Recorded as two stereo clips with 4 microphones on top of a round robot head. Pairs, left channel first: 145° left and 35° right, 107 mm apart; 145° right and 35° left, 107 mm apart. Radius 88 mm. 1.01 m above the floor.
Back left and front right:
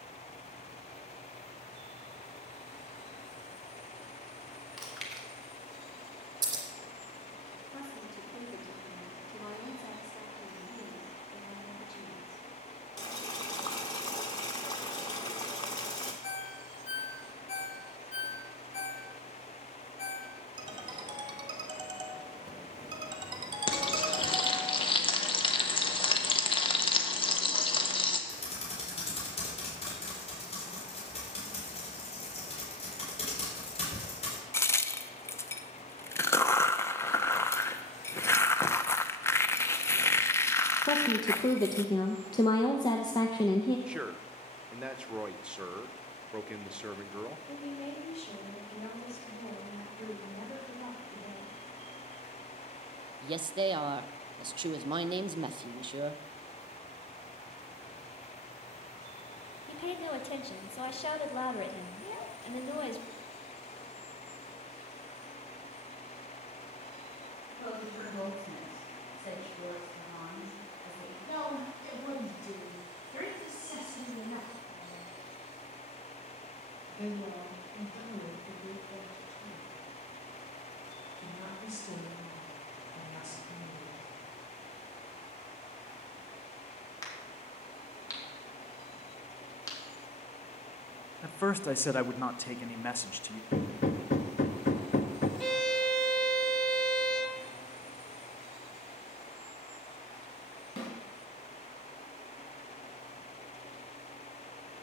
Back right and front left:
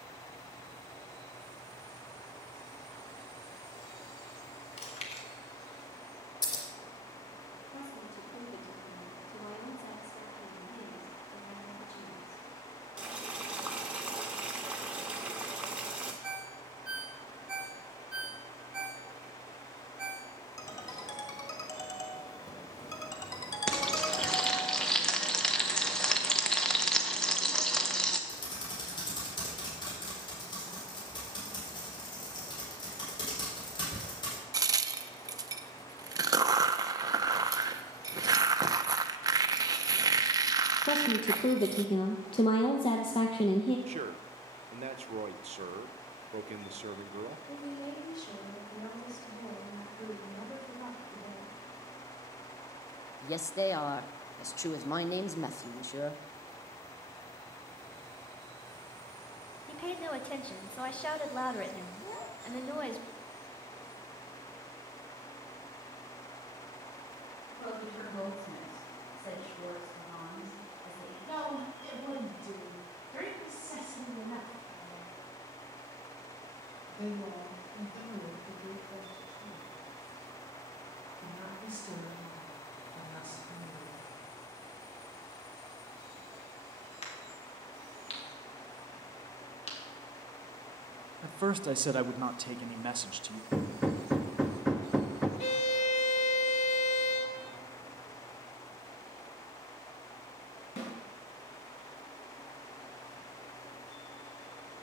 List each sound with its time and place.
4.8 s chewing: 125° right, 2.0 m
6.4 s scissors: 90° right, 3 m
7.7 s a woman speaking: 160° right, 2 m
13.0 s boiling: 110° left, 0.6 m
16.2 s a ringtone: 120° left, 1.7 m
20.6 s a ringtone: 85° right, 1.3 m
23.7 s frying: 135° left, 1.2 m
28.3 s typing on a keyboard: 170° left, 4 m
34.5 s a crack: 85° left, 0.7 m
40.9 s a woman speaking: 170° right, 1.0 m
43.9 s a man speaking: 45° left, 0.7 m
47.5 s a woman speaking: 165° left, 2.5 m
53.2 s a woman speaking: 80° right, 0.5 m
59.7 s a woman speaking: 140° left, 1.2 m
62.0 s a child speaking: 155° left, 1.1 m
67.5 s a woman speaking: 160° left, 6.5 m
71.2 s a woman speaking: 140° left, 7 m
76.9 s a woman speaking: 160° left, 4.5 m
81.2 s a woman speaking: 140° left, 4 m
87.0 s a crack: 160° right, 2.5 m
91.2 s a man speaking: 75° left, 0.6 m
93.5 s hammering: 125° left, 0.6 m
95.4 s a violin: 135° right, 0.9 m
100.8 s a snare drum: 175° right, 4.5 m